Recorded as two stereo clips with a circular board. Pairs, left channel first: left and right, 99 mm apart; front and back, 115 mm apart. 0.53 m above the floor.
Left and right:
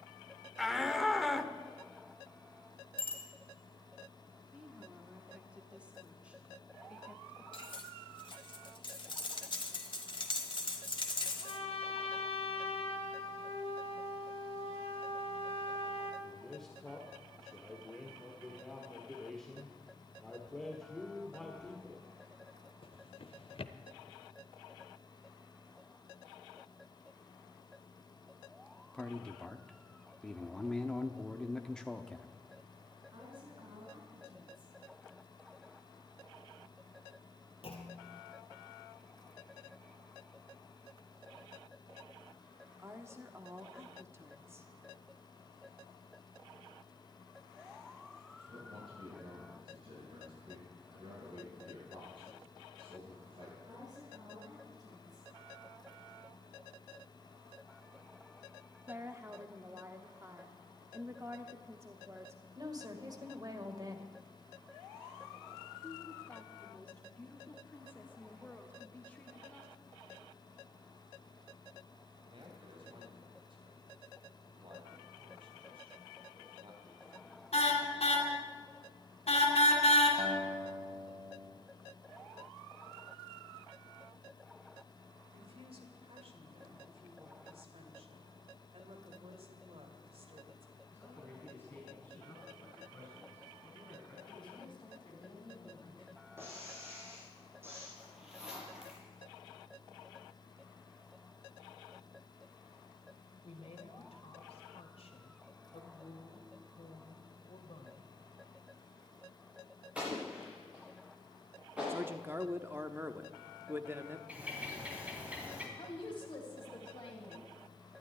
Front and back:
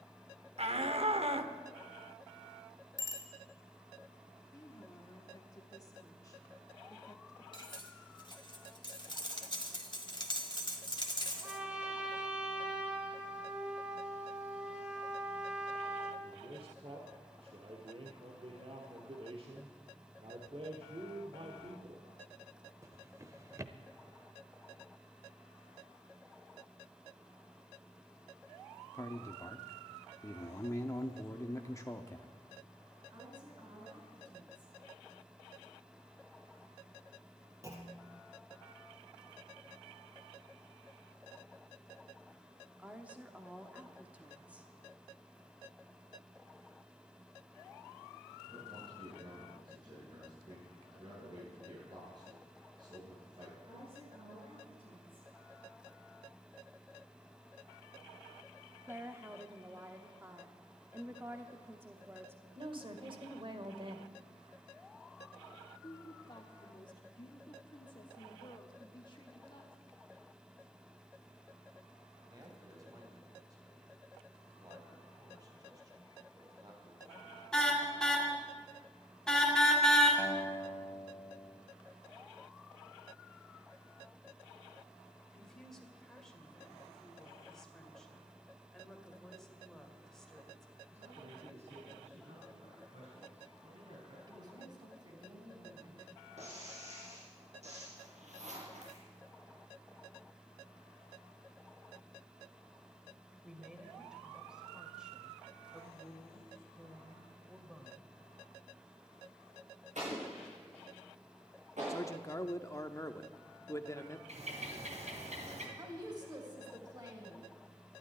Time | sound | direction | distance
0.6 | a shout | straight behind | 1.2 m
3.0 | a bicycle bell | 65° right | 2.5 m
4.5 | a woman speaking | 25° right | 1.4 m
7.5 | cutlery clinking | 50° left | 1.5 m
11.4 | a trumpet | 100° left | 2 m
16.2 | a man speaking | 175° left | 1.4 m
22.8 | a drawer | 115° left | 0.6 m
28.9 | a man speaking | 15° left | 0.7 m
33.1 | a woman speaking | 130° right | 5 m
37.6 | a clunk | 115° left | 2.5 m
42.8 | a woman speaking | 115° right | 1.3 m
48.5 | a man speaking | 130° right | 9 m
53.6 | a woman speaking | 145° right | 9.5 m
58.9 | a woman speaking | 130° right | 0.9 m
62.5 | a woman speaking | 140° right | 1.7 m
65.8 | a woman speaking | 20° left | 1.4 m
72.3 | a man speaking | 120° right | 3 m
77.5 | a car horn | 85° left | 2.5 m
80.2 | a guitar | 70° right | 2.5 m
85.3 | a woman speaking | 85° right | 2 m
90.9 | a man speaking | 160° left | 4.5 m
94.3 | a woman speaking | 130° left | 3.5 m
96.4 | breaking glass | 160° right | 6.5 m
98.0 | a zipper | 175° right | 5.5 m
103.4 | a woman speaking | 100° left | 1.8 m
110.0 | an explosion | 170° right | 7.5 m
111.9 | a man speaking | 40° right | 0.8 m
114.3 | a bird | 170° right | 2.5 m
115.8 | a woman speaking | 125° left | 2.5 m